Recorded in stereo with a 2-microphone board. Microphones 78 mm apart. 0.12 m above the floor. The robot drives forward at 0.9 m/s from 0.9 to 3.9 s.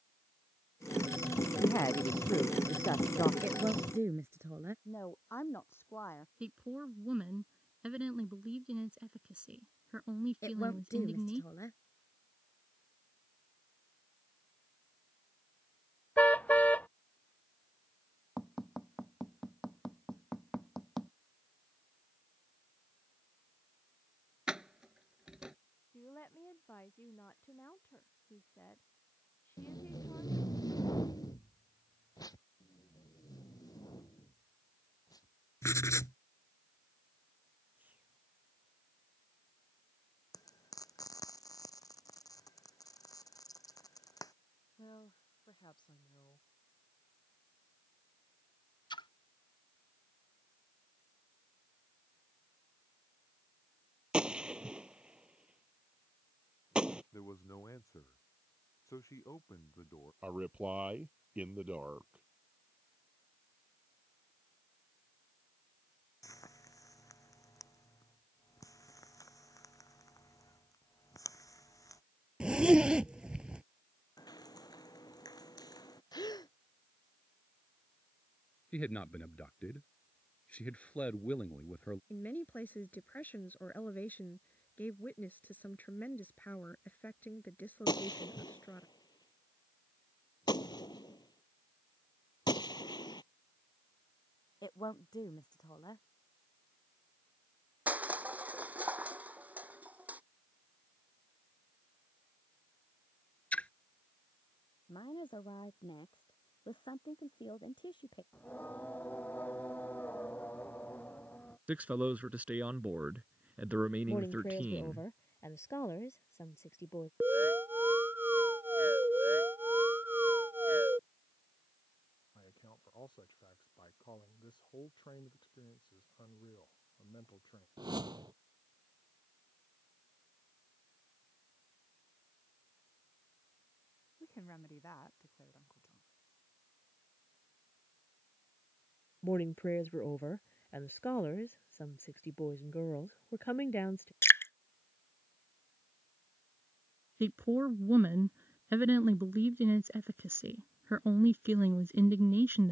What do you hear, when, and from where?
1.6 s a woman speaking: 40° left (ahead or behind); by 3.3 s 45° left (ahead or behind)
3.4 s a woman speaking: 30° right (ahead or behind); by 4.8 s 35° right (ahead or behind)
4.8 s a woman speaking: 30° left (ahead or behind)
6.4 s a woman speaking: 15° right (ahead or behind)
10.4 s a woman speaking: 40° left (ahead or behind)
16.2 s a car horn: 20° left (ahead or behind)
18.4 s tapping: 5° left (ahead or behind)
24.5 s keys jangling: 10° right (ahead or behind)
25.9 s a woman speaking: 25° left (ahead or behind)
29.6 s tape being pulled: 50° left (ahead or behind)
32.6 s tape being pulled: 50° left (ahead or behind)
35.6 s writing: 40° left (ahead or behind)
37.8 s whispering: 20° right (ahead or behind)
40.3 s frying: 50° left (ahead or behind)
44.8 s a woman speaking: 75° left (ahead or behind)
48.9 s a splash: 75° left (ahead or behind)
54.1 s a gunshot: 10° right (ahead or behind)
57.1 s a man speaking: 40° left (ahead or behind)
60.2 s a man speaking: 15° right (ahead or behind)
66.2 s frying: 45° left (ahead or behind)
72.4 s a zipper: 10° right (ahead or behind)
74.2 s dripping: 55° left (ahead or behind)
76.1 s a gasp: 60° left (ahead or behind)
78.7 s a man speaking: 15° left (ahead or behind)
82.1 s a woman speaking: 25° left (ahead or behind)
87.9 s a gunshot: 70° left (ahead or behind)
94.6 s a woman speaking: 60° left (ahead or behind)
97.9 s crushing: 20° right (ahead or behind)
103.5 s a splash: 20° left (ahead or behind)
104.9 s a woman speaking: 80° left
108.3 s singing: 20° left (ahead or behind)
111.7 s a man speaking: 20° right (ahead or behind)
114.1 s a woman speaking: 35° left (ahead or behind)
117.2 s an alarm: 25° right (ahead or behind)
122.3 s a man speaking: 75° left (ahead or behind)
127.8 s a whoosh: 65° right (ahead or behind)
134.2 s a woman speaking: 35° left (ahead or behind)
139.2 s a woman speaking: 25° left (ahead or behind)
144.2 s dripping: 30° left (ahead or behind)
147.2 s a woman speaking: 30° right (ahead or behind)